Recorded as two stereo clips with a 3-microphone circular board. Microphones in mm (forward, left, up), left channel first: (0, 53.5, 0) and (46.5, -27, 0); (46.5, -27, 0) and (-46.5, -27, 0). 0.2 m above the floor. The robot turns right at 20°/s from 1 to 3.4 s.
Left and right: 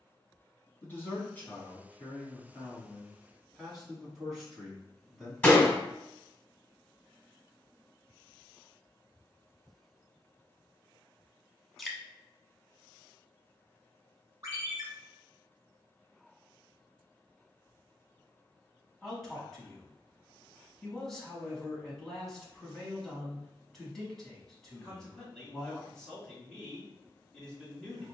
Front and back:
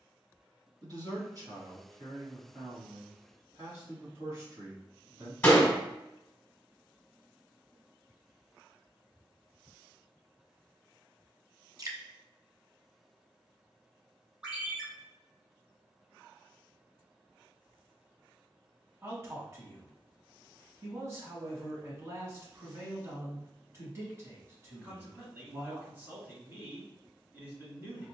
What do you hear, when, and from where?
0.8 s a man speaking: 175° left, 1.8 m; by 5.3 s 140° right, 1.8 m
5.4 s a door slam: 55° left, 1.3 m
11.8 s dripping: 150° right, 0.6 m
14.4 s a ringtone: 105° right, 1.5 m
19.0 s a man speaking: 155° right, 1.3 m
24.8 s a man speaking: 165° right, 1.5 m